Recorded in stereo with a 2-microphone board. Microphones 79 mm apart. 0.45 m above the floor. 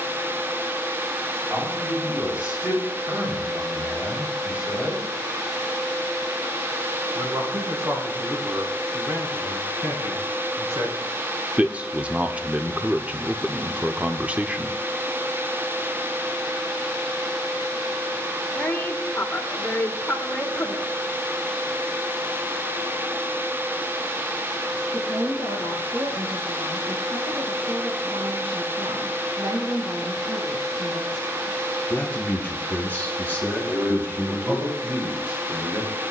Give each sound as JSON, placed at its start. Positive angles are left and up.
{"t": 1.5, "sound": "a man speaking", "side_deg": -20, "distance_m": 6.5}
{"t": 7.2, "sound": "a man speaking", "side_deg": -40, "distance_m": 3.5}
{"t": 11.6, "sound": "a man speaking", "side_deg": -20, "distance_m": 0.7}
{"t": 18.6, "sound": "a woman speaking", "side_deg": 25, "distance_m": 1.7}
{"t": 24.9, "sound": "a woman speaking", "side_deg": -70, "distance_m": 4.5}
{"t": 31.9, "sound": "a man speaking", "side_deg": 20, "distance_m": 3.5}
{"t": 33.6, "sound": "a man speaking", "side_deg": -30, "distance_m": 6.0}